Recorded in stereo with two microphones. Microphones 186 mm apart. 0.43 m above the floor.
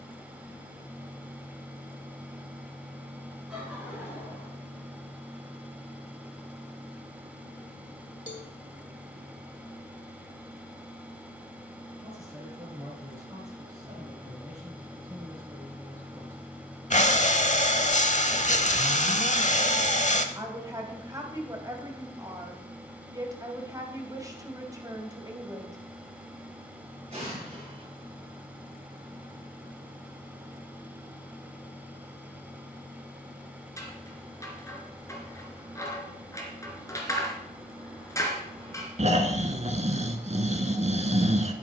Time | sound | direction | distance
3.5 | laughter | 5° right (ahead or behind) | 6 m
8.3 | a cowbell | 45° left (ahead or behind) | 1.5 m
12.0 | a man speaking | 20° right (ahead or behind) | 6 m
16.9 | breathing | 45° left (ahead or behind) | 0.9 m
20.4 | a woman speaking | 20° right (ahead or behind) | 2.5 m
27.1 | an explosion | 35° right (ahead or behind) | 6 m
33.8 | scissors | 15° left (ahead or behind) | 2 m
39.0 | snoring | 40° right (ahead or behind) | 0.9 m